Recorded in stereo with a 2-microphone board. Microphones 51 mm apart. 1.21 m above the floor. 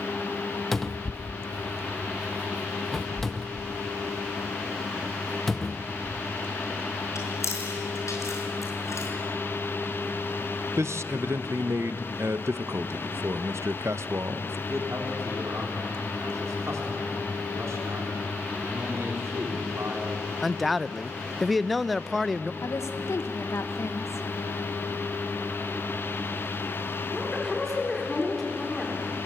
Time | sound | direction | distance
0.7 | a cupboard door | 5° left (ahead or behind) | 0.5 m
7.2 | chewing | 80° left | 5.5 m
10.8 | a man speaking | 70° right (ahead or behind) | 0.8 m
14.7 | a man speaking | 85° right | 3.5 m
20.4 | a man speaking | centre (ahead or behind) | 0.5 m
22.6 | a woman speaking | 75° left (ahead or behind) | 1.1 m
27.1 | a woman speaking | 5° left (ahead or behind) | 4.5 m